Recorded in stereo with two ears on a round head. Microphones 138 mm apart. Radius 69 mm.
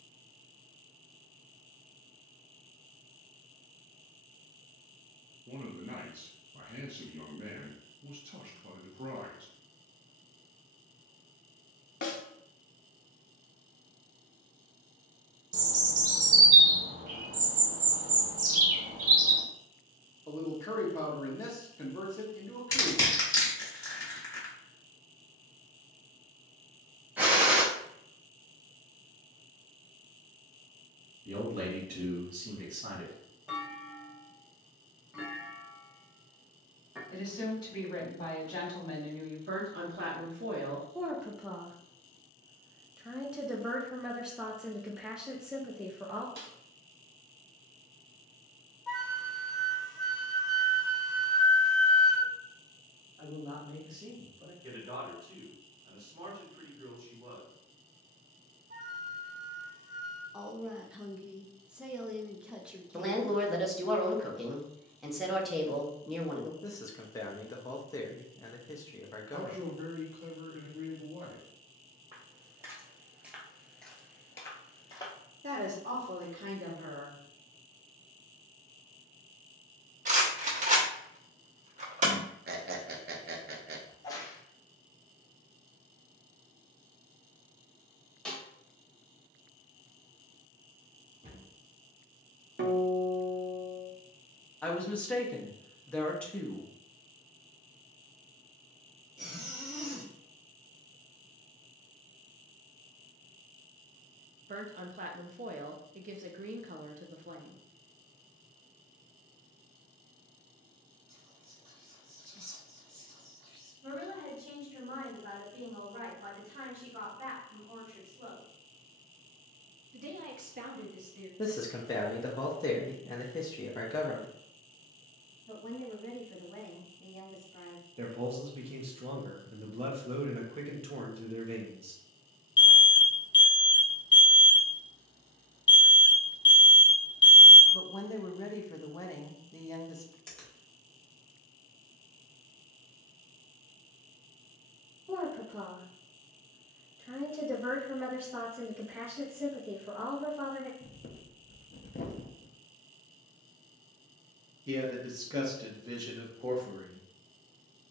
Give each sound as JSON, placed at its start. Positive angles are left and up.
{"t": 5.5, "sound": "a man speaking", "side_deg": -40, "distance_m": 0.7}
{"t": 12.0, "sound": "a snare drum", "side_deg": 60, "distance_m": 0.7}
{"t": 15.5, "sound": "a bird", "side_deg": -55, "distance_m": 0.7}
{"t": 20.3, "sound": "a man speaking", "side_deg": 20, "distance_m": 1.1}
{"t": 22.7, "sound": "crushing", "side_deg": 20, "distance_m": 1.3}
{"t": 27.2, "sound": "a gunshot", "side_deg": -10, "distance_m": 0.8}
{"t": 31.2, "sound": "a man speaking", "side_deg": -50, "distance_m": 1.7}
{"t": 33.5, "sound": "a clunk", "side_deg": -5, "distance_m": 1.3}
{"t": 37.1, "sound": "a woman speaking", "side_deg": 30, "distance_m": 1.8}
{"t": 39.5, "sound": "a woman speaking", "side_deg": -65, "distance_m": 1.0}
{"t": 41.0, "sound": "a woman speaking", "side_deg": -5, "distance_m": 0.5}
{"t": 46.4, "sound": "a snare drum", "side_deg": -70, "distance_m": 0.8}
{"t": 48.9, "sound": "a flute", "side_deg": 5, "distance_m": 1.0}
{"t": 53.2, "sound": "a man speaking", "side_deg": -25, "distance_m": 1.5}
{"t": 54.6, "sound": "a man speaking", "side_deg": -25, "distance_m": 2.0}
{"t": 58.7, "sound": "a flute", "side_deg": -80, "distance_m": 1.0}
{"t": 60.3, "sound": "a woman speaking", "side_deg": -5, "distance_m": 0.6}
{"t": 62.9, "sound": "a woman speaking", "side_deg": 0, "distance_m": 0.9}
{"t": 66.6, "sound": "a man speaking", "side_deg": 20, "distance_m": 0.6}
{"t": 69.3, "sound": "a man speaking", "side_deg": -10, "distance_m": 2.0}
{"t": 72.1, "sound": "footsteps", "side_deg": -25, "distance_m": 1.4}
{"t": 75.4, "sound": "a woman speaking", "side_deg": -50, "distance_m": 1.2}
{"t": 80.0, "sound": "a rattle", "side_deg": -50, "distance_m": 1.1}
{"t": 82.5, "sound": "a squeak", "side_deg": -65, "distance_m": 0.6}
{"t": 83.9, "sound": "a crack", "side_deg": 25, "distance_m": 0.8}
{"t": 88.2, "sound": "a snare drum", "side_deg": 5, "distance_m": 1.7}
{"t": 91.2, "sound": "a cupboard door", "side_deg": -35, "distance_m": 1.9}
{"t": 92.6, "sound": "a guitar", "side_deg": -70, "distance_m": 0.9}
{"t": 94.6, "sound": "a woman speaking", "side_deg": 10, "distance_m": 0.9}
{"t": 99.2, "sound": "a zipper", "side_deg": -5, "distance_m": 1.8}
{"t": 104.5, "sound": "a woman speaking", "side_deg": -50, "distance_m": 0.6}
{"t": 111.1, "sound": "whispering", "side_deg": 5, "distance_m": 2.0}
{"t": 113.8, "sound": "a woman speaking", "side_deg": -40, "distance_m": 1.5}
{"t": 119.9, "sound": "a woman speaking", "side_deg": -55, "distance_m": 0.9}
{"t": 121.4, "sound": "a man speaking", "side_deg": 25, "distance_m": 0.6}
{"t": 125.5, "sound": "a woman speaking", "side_deg": 25, "distance_m": 2.0}
{"t": 128.0, "sound": "a man speaking", "side_deg": -40, "distance_m": 0.8}
{"t": 132.6, "sound": "an alarm", "side_deg": 30, "distance_m": 1.0}
{"t": 137.7, "sound": "a woman speaking", "side_deg": 20, "distance_m": 0.6}
{"t": 140.3, "sound": "a finger snap", "side_deg": 5, "distance_m": 1.0}
{"t": 145.1, "sound": "a woman speaking", "side_deg": -15, "distance_m": 1.1}
{"t": 150.8, "sound": "breathing", "side_deg": 50, "distance_m": 0.5}
{"t": 154.7, "sound": "a man speaking", "side_deg": -25, "distance_m": 1.0}